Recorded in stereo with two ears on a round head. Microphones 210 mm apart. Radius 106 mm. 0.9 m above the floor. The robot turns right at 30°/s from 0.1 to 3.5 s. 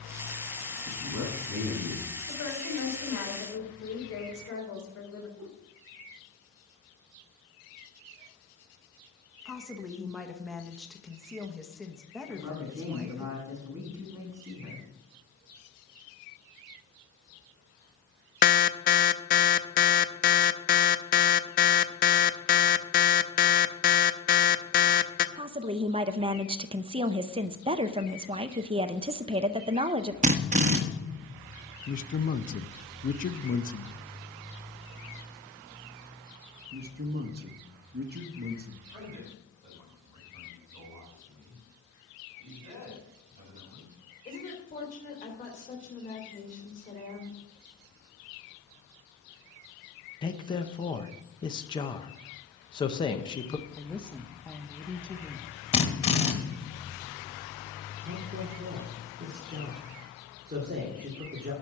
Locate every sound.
0.8 s a man speaking: 110° right, 5 m; by 2.2 s 70° right, 5 m
2.3 s a woman speaking: 80° left, 4 m; by 5.3 s 120° left, 4 m
5.4 s a whoosh: 15° right (ahead or behind), 5 m
9.4 s a woman speaking: centre (ahead or behind), 1.1 m
12.3 s a man speaking: 10° right (ahead or behind), 7 m
18.4 s an alarm: 40° left (ahead or behind), 0.5 m
25.4 s a woman speaking: 25° right (ahead or behind), 0.5 m
30.2 s a drill: 30° right (ahead or behind), 1.0 m
31.9 s a man speaking: 35° left (ahead or behind), 0.7 m
36.7 s a man speaking: 45° right (ahead or behind), 1.2 m
38.9 s a man speaking: 35° right (ahead or behind), 6 m
44.2 s a woman speaking: 35° left (ahead or behind), 3 m
50.2 s a man speaking: 20° left (ahead or behind), 0.9 m
53.8 s a woman speaking: 5° left (ahead or behind), 0.9 m
55.7 s a drill: 30° left (ahead or behind), 1.6 m
58.0 s a man speaking: 35° right (ahead or behind), 2 m